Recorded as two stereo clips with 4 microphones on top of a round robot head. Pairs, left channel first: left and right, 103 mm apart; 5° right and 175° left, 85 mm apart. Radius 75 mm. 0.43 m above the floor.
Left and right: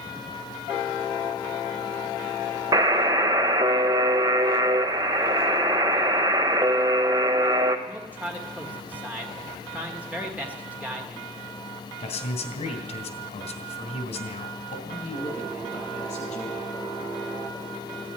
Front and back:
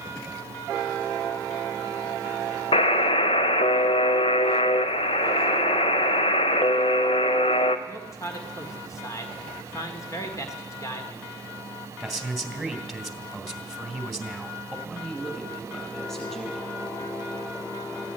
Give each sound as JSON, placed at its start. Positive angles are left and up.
{"t": 2.7, "sound": "a buzzer", "azimuth_deg": -30, "distance_m": 0.8}
{"t": 7.9, "sound": "a man speaking", "azimuth_deg": -25, "distance_m": 1.7}
{"t": 12.0, "sound": "a man speaking", "azimuth_deg": 80, "distance_m": 2.5}
{"t": 14.9, "sound": "a man speaking", "azimuth_deg": 80, "distance_m": 6.0}